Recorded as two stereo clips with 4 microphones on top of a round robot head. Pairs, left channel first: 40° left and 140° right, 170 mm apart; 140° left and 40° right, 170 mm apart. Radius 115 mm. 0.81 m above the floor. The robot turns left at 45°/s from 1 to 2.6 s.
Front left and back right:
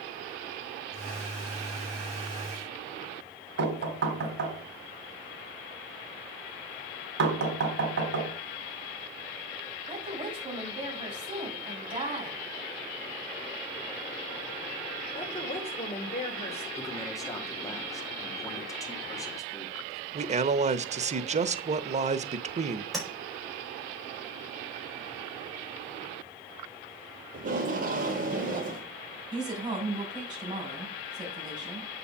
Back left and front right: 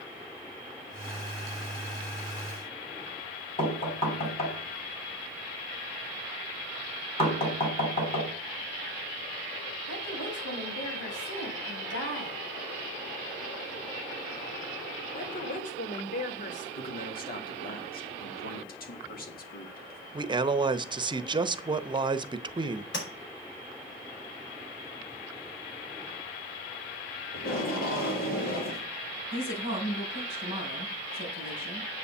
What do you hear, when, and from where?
3.6 s knocking: 160° right, 3.5 m
9.9 s a woman speaking: 155° left, 7 m
15.1 s a woman speaking: 95° left, 3 m
16.8 s a man speaking: 110° left, 2.5 m
20.1 s a man speaking: 100° right, 0.9 m
22.9 s tapping: 130° left, 5 m
27.3 s tape being pulled: 175° left, 4 m
29.3 s a woman speaking: 150° left, 6 m